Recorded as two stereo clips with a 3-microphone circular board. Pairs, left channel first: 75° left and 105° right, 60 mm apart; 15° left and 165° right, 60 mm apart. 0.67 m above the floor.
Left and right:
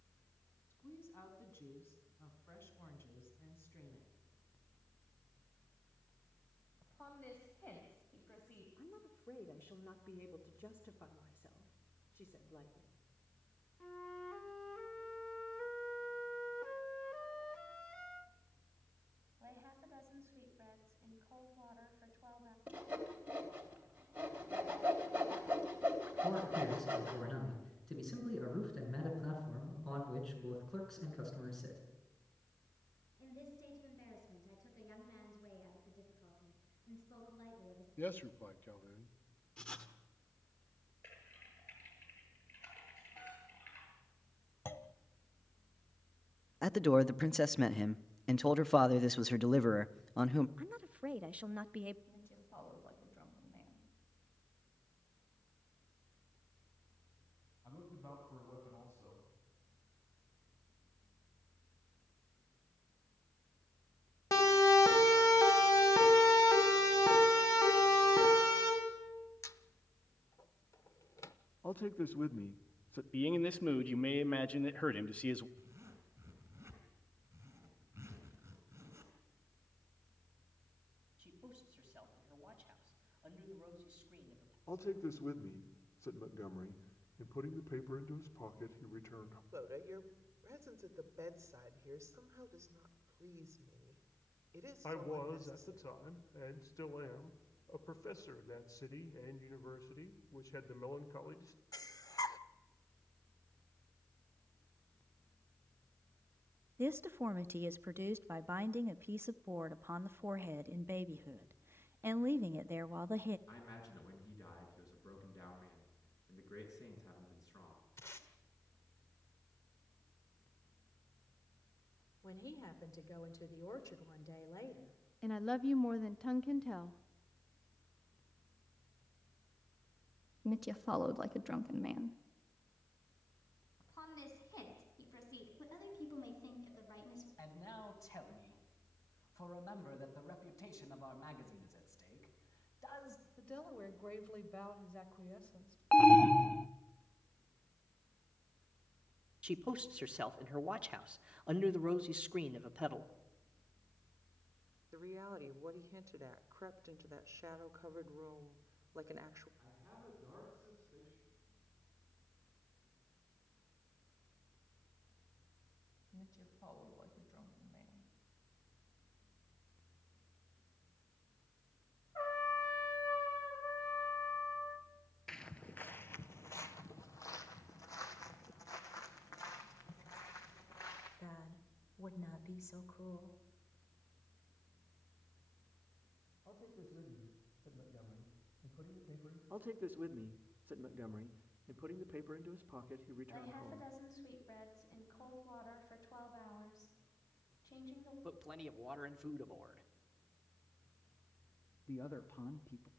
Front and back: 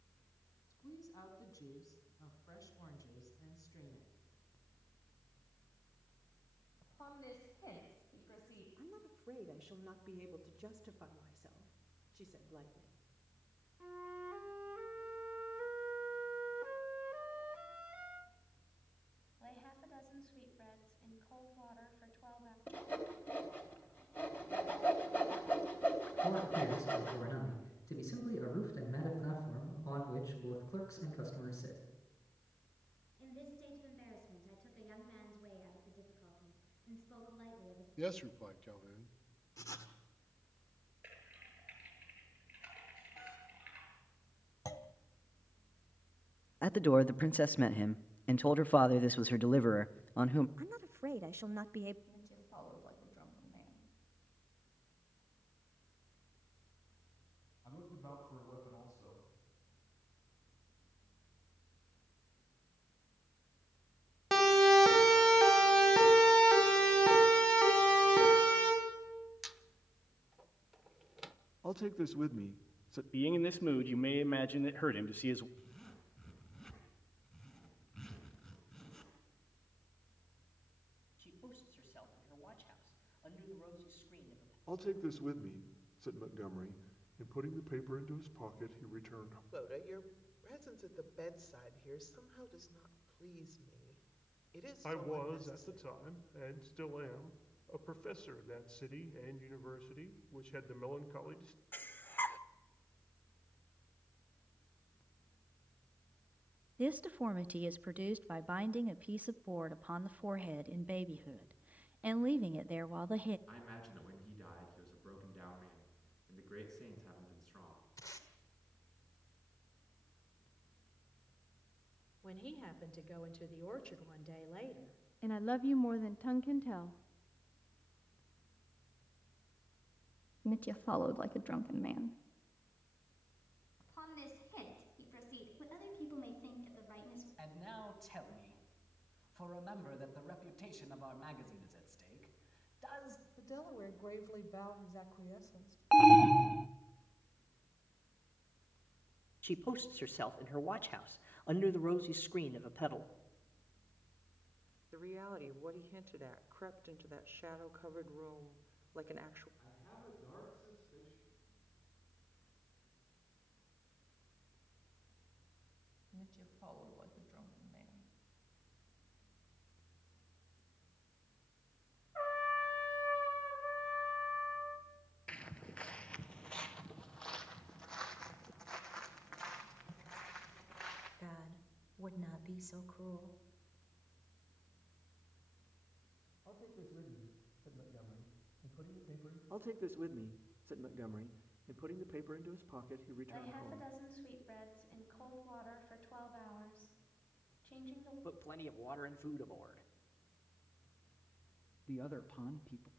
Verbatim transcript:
Squeeze out the juice of fresh oranges and strain it. Upon this hint, he proceeded. I'm not afraid I shall not be able to justify myself, she said lightly. Lay half a dozen sweetbreads in cold water for twelve hours. Court appears before now to be simply a roofed and matted platform on which both clerks and customers sit. In this state of embarrassment, I took a young man's way out of the difficulty and spoke lightly of his... Yes, replied Calhoun. At the door, the princess met him and told her father this was her deliverer, on whom... I'm not afraid I shall not be able... Tim followed like a drunken man. I looked about for a weapon also. I'll take this with me. So being in this mood, you may imagine it hurt him to see his... She posts herself in her watch house under the rosy screen of a... I'll take this with me, said Montgomery, and putting the paper into his pocket, he returned. Rhoda, your presence at the bedside here somehow does not please me. It is so I was at the time, and still am, a professor of that city and university, which had the melancholy... This deformity is produced by binding a piece of board upon the forehead in babyhood and leaving it there while the hit... I imagine that when he died, he was a broken down man, and the great saints haven't been strong. When he happened to go into the orchard one day later... And I love you more than tongue can tell. Mitya followed like a drunken man. Upon this hint, he proceeded. What other people may think of the rightness... And now tell me, for remember that the reputation of our magazine is at stake, does... The Delaware gravely bowed his acquiescence. She posts herself in her watch house under the rosy screen of a pedal. The reality of what he hinted at crept into that shadow-covered room like an actual... I have a dark suspicion. Mitya followed like a drunken man. God would not be so cruel. I'll take this with me, said Montgomery, and putting the paper... I'll take this with me, said Montgomery, and putting the paper into his pocket, he returned home. Lay half a dozen sweetbreads in cold water for twelve hours, changing the... Put plenty of water and food aboard. The other pond people...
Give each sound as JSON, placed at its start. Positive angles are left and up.
{"t": 0.7, "sound": "a woman speaking", "azimuth_deg": 25, "distance_m": 5.0}
{"t": 6.8, "sound": "a woman speaking", "azimuth_deg": 15, "distance_m": 4.0}
{"t": 8.8, "sound": "a woman speaking", "azimuth_deg": 115, "distance_m": 2.0}
{"t": 13.8, "sound": "a flute", "azimuth_deg": 145, "distance_m": 1.1}
{"t": 19.4, "sound": "a woman speaking", "azimuth_deg": -55, "distance_m": 5.0}
{"t": 22.7, "sound": "sawing", "azimuth_deg": -40, "distance_m": 3.5}
{"t": 26.2, "sound": "a man speaking", "azimuth_deg": -10, "distance_m": 7.5}
{"t": 33.2, "sound": "a woman speaking", "azimuth_deg": 90, "distance_m": 8.5}
{"t": 38.0, "sound": "a man speaking", "azimuth_deg": 90, "distance_m": 1.3}
{"t": 39.6, "sound": "writing", "azimuth_deg": 0, "distance_m": 1.7}
{"t": 41.0, "sound": "typing on a keyboard", "azimuth_deg": 125, "distance_m": 7.5}
{"t": 43.1, "sound": "a doorbell", "azimuth_deg": 0, "distance_m": 7.5}
{"t": 44.6, "sound": "a clunk", "azimuth_deg": 30, "distance_m": 0.9}
{"t": 46.6, "sound": "a man speaking", "azimuth_deg": -5, "distance_m": 0.5}
{"t": 50.6, "sound": "a woman speaking", "azimuth_deg": -165, "distance_m": 0.7}
{"t": 52.1, "sound": "a woman speaking", "azimuth_deg": 25, "distance_m": 4.5}
{"t": 57.6, "sound": "a man speaking", "azimuth_deg": 25, "distance_m": 5.0}
{"t": 64.3, "sound": "a siren", "azimuth_deg": 105, "distance_m": 4.0}
{"t": 69.4, "sound": "a squeak", "azimuth_deg": 110, "distance_m": 0.7}
{"t": 71.6, "sound": "a man speaking", "azimuth_deg": 115, "distance_m": 0.9}
{"t": 73.1, "sound": "a man speaking", "azimuth_deg": 25, "distance_m": 0.9}
{"t": 75.6, "sound": "a zipper", "azimuth_deg": -60, "distance_m": 4.0}
{"t": 81.2, "sound": "a man speaking", "azimuth_deg": -35, "distance_m": 4.5}
{"t": 84.7, "sound": "a man speaking", "azimuth_deg": 100, "distance_m": 2.0}
{"t": 89.5, "sound": "a woman speaking", "azimuth_deg": -70, "distance_m": 2.0}
{"t": 94.8, "sound": "a man speaking", "azimuth_deg": 90, "distance_m": 2.0}
{"t": 101.7, "sound": "breathing", "azimuth_deg": 75, "distance_m": 0.7}
{"t": 106.8, "sound": "a woman speaking", "azimuth_deg": -115, "distance_m": 0.7}
{"t": 113.5, "sound": "a man speaking", "azimuth_deg": 100, "distance_m": 6.5}
{"t": 118.0, "sound": "tape being pulled", "azimuth_deg": 30, "distance_m": 1.8}
{"t": 122.2, "sound": "a woman speaking", "azimuth_deg": 85, "distance_m": 2.0}
{"t": 125.2, "sound": "a woman speaking", "azimuth_deg": 10, "distance_m": 0.5}
{"t": 130.4, "sound": "a woman speaking", "azimuth_deg": -20, "distance_m": 0.8}
{"t": 133.8, "sound": "a woman speaking", "azimuth_deg": 60, "distance_m": 5.5}
{"t": 135.6, "sound": "a woman speaking", "azimuth_deg": 70, "distance_m": 6.0}
{"t": 137.4, "sound": "a man speaking", "azimuth_deg": 100, "distance_m": 4.5}
{"t": 143.4, "sound": "a woman speaking", "azimuth_deg": 5, "distance_m": 2.5}
{"t": 145.9, "sound": "an alarm", "azimuth_deg": 95, "distance_m": 0.7}
{"t": 149.4, "sound": "a man speaking", "azimuth_deg": -35, "distance_m": 1.3}
{"t": 154.9, "sound": "a woman speaking", "azimuth_deg": -125, "distance_m": 1.0}
{"t": 159.6, "sound": "a man speaking", "azimuth_deg": -40, "distance_m": 8.5}
{"t": 166.1, "sound": "a woman speaking", "azimuth_deg": 95, "distance_m": 4.5}
{"t": 172.2, "sound": "a trumpet", "azimuth_deg": 70, "distance_m": 6.0}
{"t": 175.3, "sound": "footsteps", "azimuth_deg": 10, "distance_m": 0.6}
{"t": 181.2, "sound": "a woman speaking", "azimuth_deg": 105, "distance_m": 2.5}
{"t": 186.4, "sound": "a man speaking", "azimuth_deg": 60, "distance_m": 4.0}
{"t": 189.5, "sound": "a man speaking", "azimuth_deg": -145, "distance_m": 1.2}
{"t": 193.3, "sound": "a woman speaking", "azimuth_deg": 80, "distance_m": 5.5}
{"t": 198.2, "sound": "a man speaking", "azimuth_deg": -25, "distance_m": 1.4}
{"t": 201.9, "sound": "a woman speaking", "azimuth_deg": 70, "distance_m": 1.0}